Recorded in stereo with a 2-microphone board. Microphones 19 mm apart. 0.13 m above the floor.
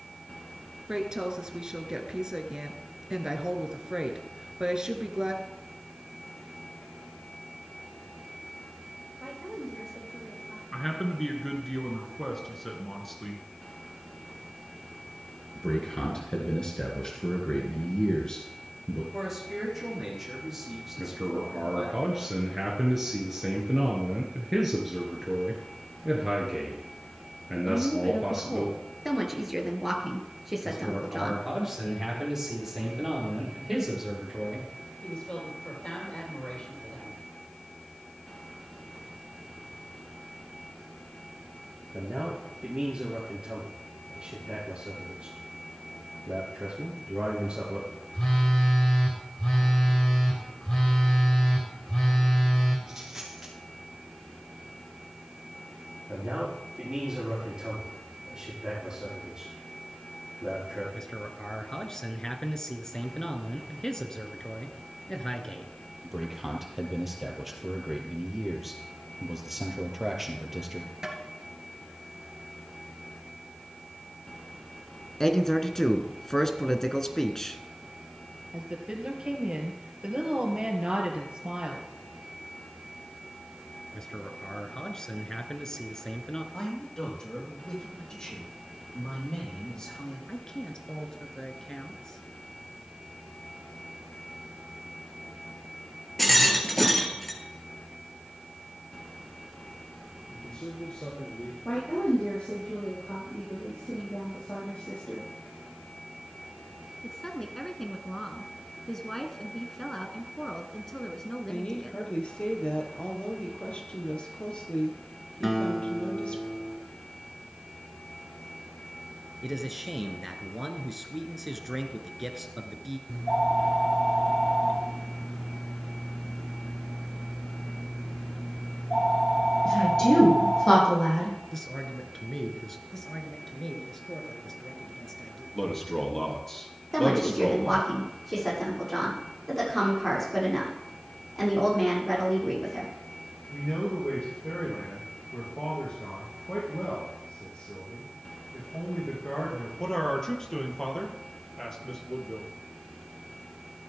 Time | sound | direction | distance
0.9 | a woman speaking | 40° right (ahead or behind) | 1.7 m
9.2 | a woman speaking | 5° left (ahead or behind) | 6.5 m
10.7 | a man speaking | 10° left (ahead or behind) | 2.0 m
15.6 | a man speaking | 40° left (ahead or behind) | 2 m
19.1 | a man speaking | 15° right (ahead or behind) | 6.5 m
21.0 | a man speaking | 10° right (ahead or behind) | 2 m
27.7 | a woman speaking | 20° left (ahead or behind) | 1.8 m
29.1 | a woman speaking | 10° right (ahead or behind) | 2.5 m
30.6 | a man speaking | 15° right (ahead or behind) | 6 m
35.0 | a woman speaking | 60° left (ahead or behind) | 4.5 m
41.9 | a man speaking | 50° right (ahead or behind) | 3 m
48.1 | a phone buzzing | 50° left (ahead or behind) | 4 m
52.9 | a dropped coin | 20° right (ahead or behind) | 6.5 m
56.1 | a man speaking | 40° right (ahead or behind) | 6.5 m
60.9 | a man speaking | 30° left (ahead or behind) | 1.7 m
66.0 | a man speaking | 5° right (ahead or behind) | 2.5 m
71.0 | tapping | 25° right (ahead or behind) | 2.5 m
75.2 | a man speaking | 20° left (ahead or behind) | 1.2 m
78.5 | a woman speaking | 60° right (ahead or behind) | 3 m
83.9 | a man speaking | 35° left (ahead or behind) | 1.3 m
86.5 | a man speaking | 35° left (ahead or behind) | 5 m
90.3 | a woman speaking | 30° left (ahead or behind) | 1.8 m
96.2 | a rattle | 10° left (ahead or behind) | 1.6 m
100.3 | a man speaking | 65° left (ahead or behind) | 3 m
101.7 | a woman speaking | 70° left (ahead or behind) | 7 m
107.0 | a woman speaking | 20° left (ahead or behind) | 1.1 m
111.5 | a woman speaking | 60° left (ahead or behind) | 3 m
115.4 | a guitar | 10° right (ahead or behind) | 1.5 m
119.4 | a man speaking | 5° right (ahead or behind) | 1.4 m
123.1 | a phone ringing | 40° left (ahead or behind) | 1.6 m
129.7 | a woman speaking | 25° left (ahead or behind) | 5.5 m
131.5 | a man speaking | 15° left (ahead or behind) | 2 m
132.9 | a man speaking | 15° left (ahead or behind) | 2.5 m
135.6 | a man speaking | 20° left (ahead or behind) | 3 m
136.9 | a woman speaking | 10° left (ahead or behind) | 7 m
143.5 | a man speaking | 70° left (ahead or behind) | 4.5 m
149.8 | a man speaking | 25° left (ahead or behind) | 3 m